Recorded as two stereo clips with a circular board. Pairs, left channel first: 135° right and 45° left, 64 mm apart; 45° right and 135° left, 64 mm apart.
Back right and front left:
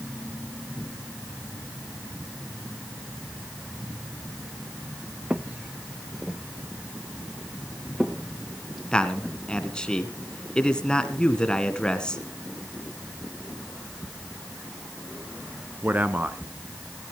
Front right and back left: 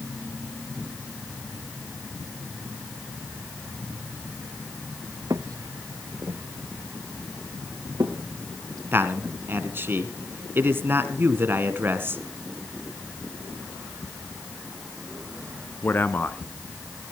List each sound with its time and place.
5.3 s footsteps: 115° left, 1.4 m; by 9.9 s 130° left, 6.5 m
8.9 s a man speaking: 155° left, 2 m
15.8 s a man speaking: 5° right, 1.4 m